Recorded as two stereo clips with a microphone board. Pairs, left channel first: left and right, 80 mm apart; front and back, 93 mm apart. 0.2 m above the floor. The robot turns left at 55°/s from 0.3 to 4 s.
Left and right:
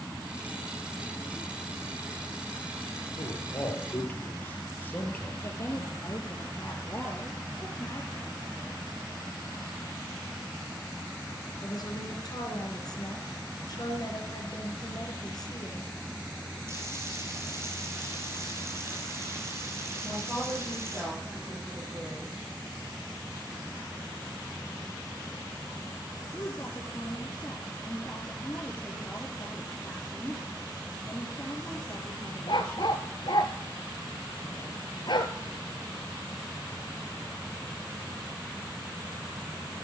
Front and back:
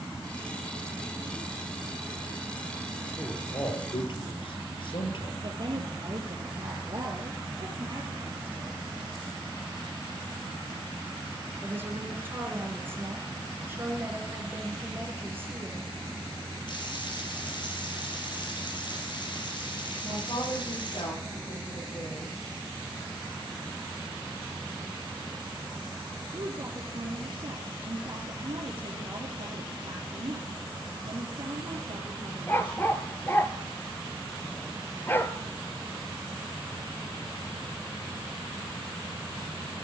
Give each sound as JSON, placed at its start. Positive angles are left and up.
{"t": 3.2, "sound": "a man speaking", "azimuth_deg": 70, "distance_m": 3.5}
{"t": 5.4, "sound": "a woman speaking", "azimuth_deg": 135, "distance_m": 4.5}
{"t": 11.6, "sound": "a woman speaking", "azimuth_deg": 115, "distance_m": 3.0}
{"t": 16.7, "sound": "frying", "azimuth_deg": -35, "distance_m": 4.0}
{"t": 20.0, "sound": "a woman speaking", "azimuth_deg": -15, "distance_m": 8.0}
{"t": 26.3, "sound": "a woman speaking", "azimuth_deg": 150, "distance_m": 3.5}
{"t": 32.5, "sound": "a dog barking", "azimuth_deg": 65, "distance_m": 1.2}